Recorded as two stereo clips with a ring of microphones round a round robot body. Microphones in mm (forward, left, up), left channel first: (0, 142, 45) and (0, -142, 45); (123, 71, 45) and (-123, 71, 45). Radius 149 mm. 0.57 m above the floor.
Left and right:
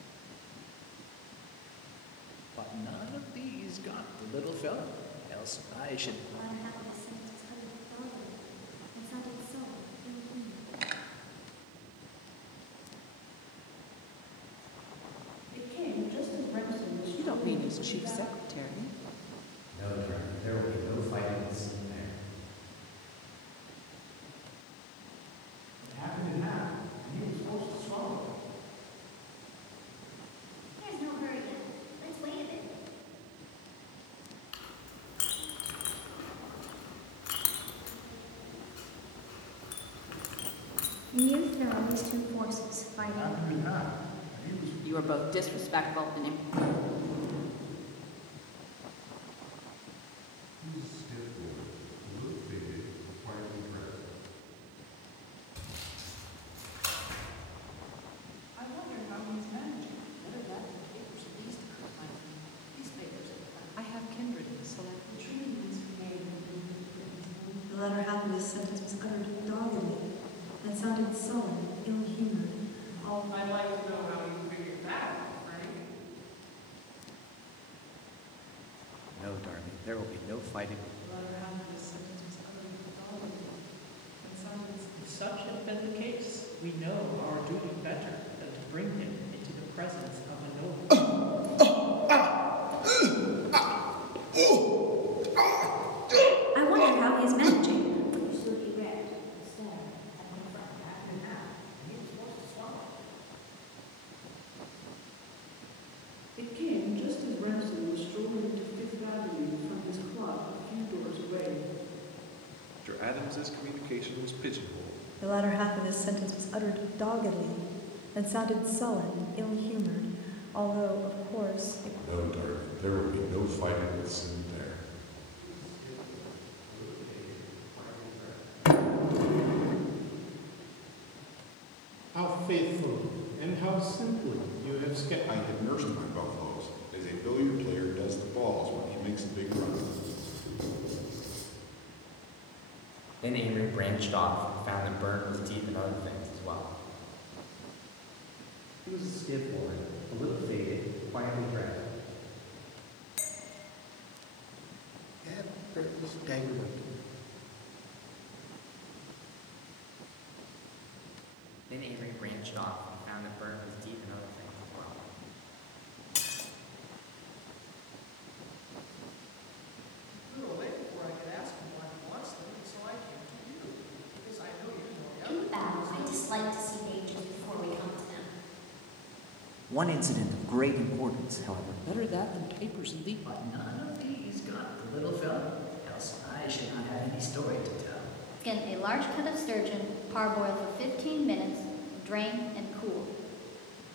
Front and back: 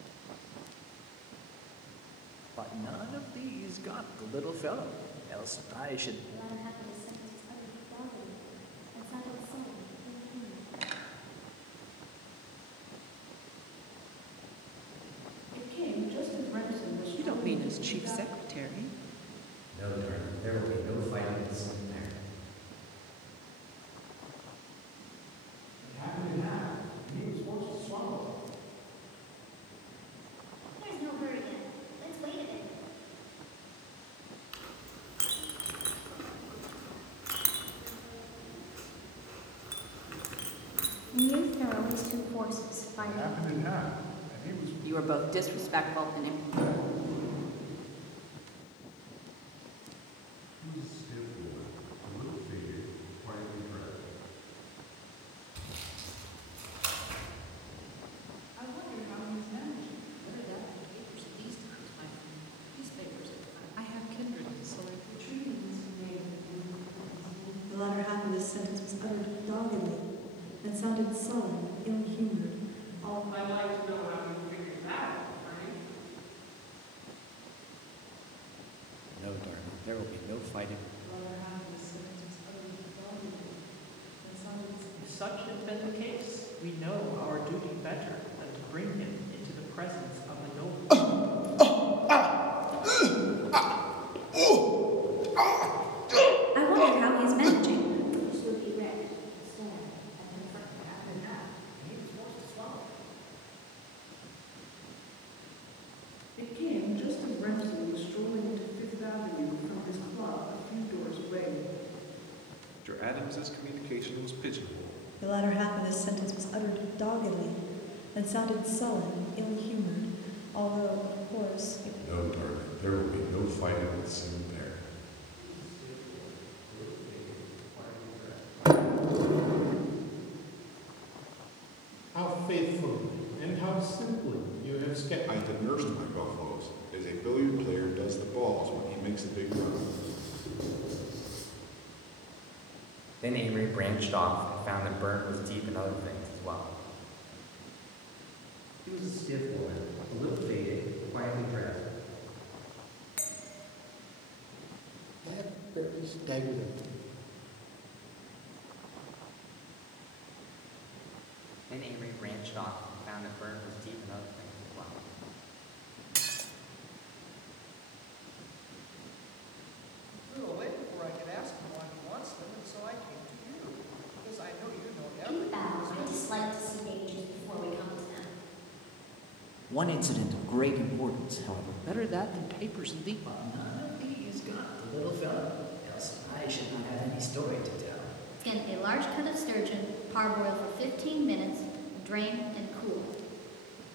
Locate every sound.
2.6 s a man speaking: 110° left, 0.6 m
6.3 s a woman speaking: 110° right, 1.0 m
10.7 s cutlery clinking: 130° right, 0.5 m
15.5 s a woman speaking: 145° left, 3.5 m
17.2 s a woman speaking: 160° left, 0.7 m
19.7 s a man speaking: 145° left, 3 m
25.8 s a man speaking: 115° right, 2.5 m
30.8 s a woman speaking: 145° left, 3.5 m
34.5 s a clink: 100° left, 1.2 m
41.1 s a woman speaking: 75° right, 0.7 m
43.0 s a man speaking: 135° left, 2.5 m
44.8 s a woman speaking: 135° left, 0.8 m
46.5 s a sliding door: 170° right, 2.5 m
50.6 s a man speaking: 40° right, 2 m
55.5 s sawing: 170° right, 1.9 m
58.6 s a woman speaking: 85° right, 2 m
60.2 s a woman speaking: 170° left, 1.8 m
63.8 s a woman speaking: 175° left, 1.2 m
65.1 s a woman speaking: 95° right, 1.9 m
67.7 s a woman speaking: 120° left, 2 m
73.3 s a woman speaking: 140° right, 3.5 m
79.2 s a man speaking: 175° right, 0.6 m
81.0 s a woman speaking: 110° right, 2.0 m
85.0 s a woman speaking: 105° right, 1.2 m
90.9 s a shout: 90° right, 0.8 m
96.5 s a woman speaking: 130° right, 1.3 m
98.3 s a woman speaking: 145° left, 1.5 m
100.7 s a man speaking: 125° left, 3.5 m
106.4 s a woman speaking: 30° right, 2 m
112.8 s a man speaking: 140° right, 0.8 m
115.2 s a woman speaking: 10° right, 0.9 m
122.0 s a man speaking: 40° right, 1.2 m
125.4 s a man speaking: 110° right, 1.9 m
128.7 s a sliding door: 105° left, 0.7 m
132.1 s a man speaking: 50° right, 0.9 m
135.3 s a man speaking: 140° left, 1.5 m
139.5 s writing: 105° right, 2 m
143.2 s a man speaking: 115° left, 1.2 m
148.9 s a man speaking: 165° right, 1.3 m
153.2 s a bell: 75° left, 0.6 m
155.2 s a man speaking: 115° left, 0.9 m
161.7 s a man speaking: 95° right, 1.0 m
166.2 s dishes clattering: 145° left, 0.6 m
170.1 s a man speaking: 130° left, 2 m
175.2 s a woman speaking: 85° right, 2.5 m
179.7 s a man speaking: 20° right, 0.6 m
181.8 s a woman speaking: 100° left, 0.6 m
183.2 s a man speaking: 125° left, 2.5 m
188.4 s a woman speaking: 175° left, 1.3 m